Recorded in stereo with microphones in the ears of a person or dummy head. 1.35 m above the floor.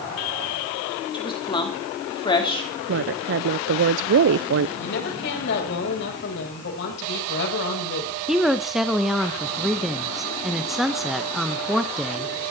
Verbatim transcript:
Just plump, fresh. Margaret had not the words really formed. You never can that well enough alone, but want to be forever on the move. He rode steadily on for three days, and at sunset on the fourth day,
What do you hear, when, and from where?
1.1 s a woman speaking: 25° left (ahead or behind), 4.5 m
2.9 s a woman speaking: 50° right (ahead or behind), 0.5 m
4.8 s a woman speaking: 55° left (ahead or behind), 7 m
8.3 s a woman speaking: centre (ahead or behind), 1.5 m